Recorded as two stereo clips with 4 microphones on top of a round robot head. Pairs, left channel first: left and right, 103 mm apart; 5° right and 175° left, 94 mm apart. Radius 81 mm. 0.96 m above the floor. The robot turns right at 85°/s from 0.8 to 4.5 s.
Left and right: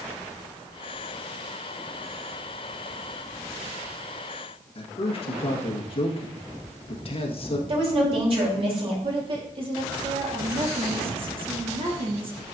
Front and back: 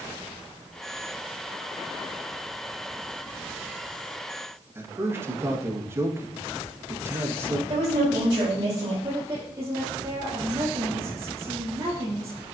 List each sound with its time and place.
4.8 s a man speaking: 115° left, 1.4 m
7.7 s a woman speaking: 125° right, 3.5 m
9.0 s a woman speaking: 125° right, 2 m